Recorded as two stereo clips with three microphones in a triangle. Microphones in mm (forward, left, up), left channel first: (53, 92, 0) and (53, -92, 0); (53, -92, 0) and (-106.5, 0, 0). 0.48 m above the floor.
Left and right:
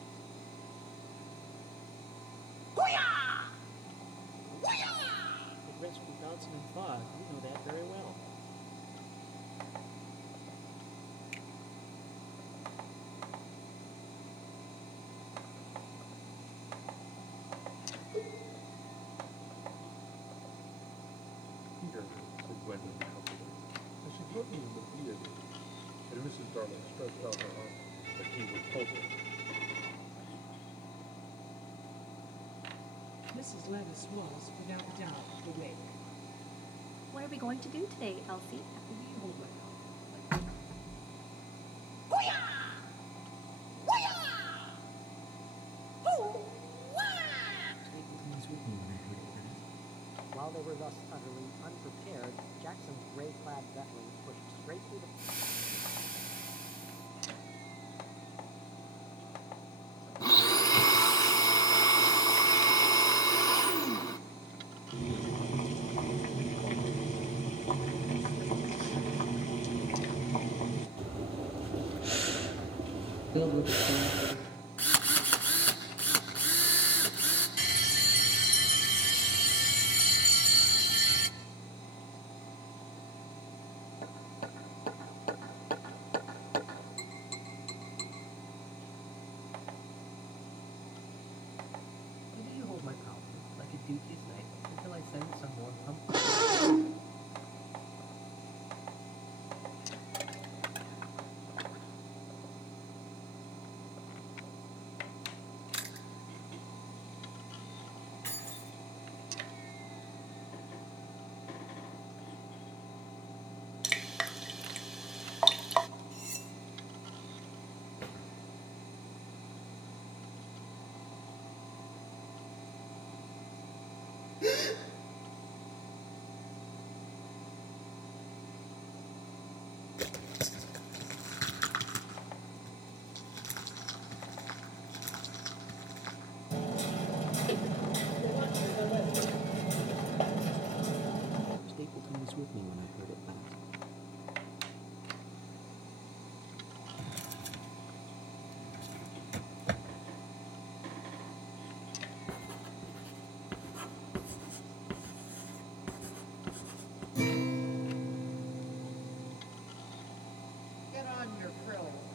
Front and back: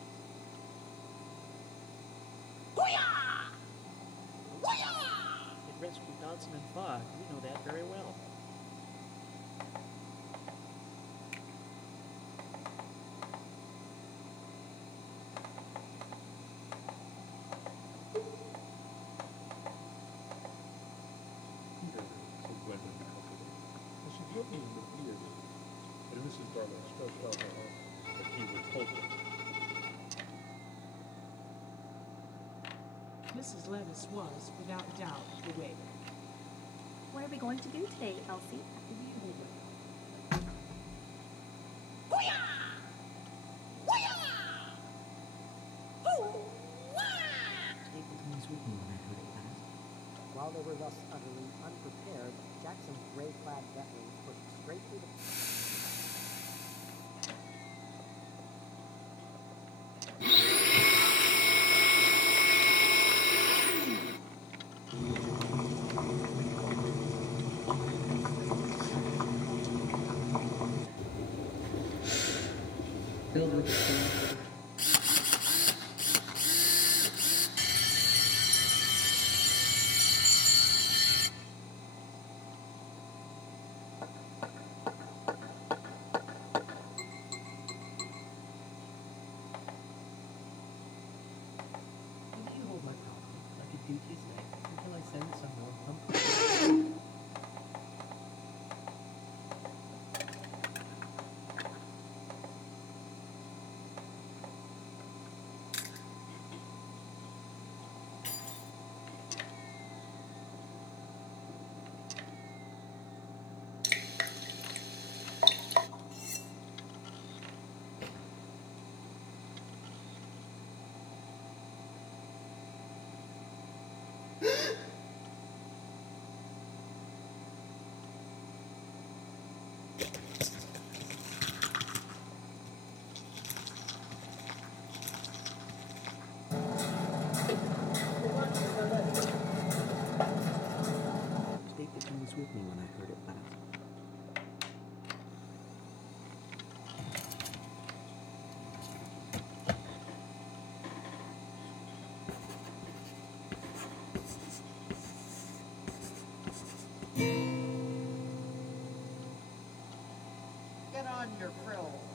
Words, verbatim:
Hoo-yah! Hoo-yah! It rescued Dodson and Fogg. We know that very well. She put me in the theater, and Missus Darling stretched out her arm, but he would pull it. Missus Levis was, without doubt, awake. What are we going to do today, Elsie? Hoo-yah! Hoo-yah! Hoo-wah! Take the things with me when I go to that. While they were thus utterly unprepared, Jackson's gray-clad veterans pushed straight through the... Filled with the sun. His neck until I send some more pumpkin. With me when I heard it last. Get on your frill.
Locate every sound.
2.8 s a shout: 40° right, 0.8 m; by 5.6 s 95° left, 1.8 m
5.7 s a man speaking: 125° right, 1.4 m
11.3 s a finger snap: 75° left, 1.7 m
18.1 s a cowbell: 25° left, 8.5 m
21.8 s a man speaking: 10° right, 2 m
28.0 s a violin: 85° left, 1.0 m
33.3 s a woman speaking: 55° left, 4.5 m
37.1 s a woman speaking: 20° left, 1.2 m
38.9 s a man speaking: straight ahead, 8.5 m
40.3 s knocking: 165° right, 1.3 m
42.1 s a shout: 150° right, 2 m
47.8 s a man speaking: 85° left, 3.5 m
50.3 s a man speaking: 165° right, 0.8 m
55.2 s frying: 50° right, 2.5 m
60.2 s a blender: 160° left, 1.1 m
64.9 s boiling: 40° left, 1.6 m
71.0 s breathing: 30° right, 3 m
73.3 s a man speaking: 25° right, 9.5 m
74.8 s a drill: 10° left, 4.5 m
77.6 s a bell: 115° left, 1.7 m
84.0 s hammering: 45° left, 4 m
87.0 s tapping: 35° left, 5.5 m
92.3 s a man speaking: 10° left, 2.5 m
96.1 s a scream: 30° right, 1.1 m
100.1 s crushing: 30° right, 2.5 m
105.7 s chewing: 30° right, 2 m
108.2 s keys jangling: 15° left, 2.5 m
113.8 s dripping: 175° right, 0.5 m
116.1 s cutlery clinking: 130° left, 1.7 m
118.0 s a drawer: 10° left, 5 m
124.4 s a gasp: 50° left, 2.5 m
130.0 s tearing paper: 15° left, 3 m
136.5 s hammering: 45° left, 2 m
141.7 s a man speaking: 95° right, 0.9 m
147.0 s a drawer: 70° right, 0.8 m
152.3 s writing: 10° right, 3.5 m
157.2 s a guitar: 20° left, 4 m
160.9 s a woman speaking: 60° left, 3.5 m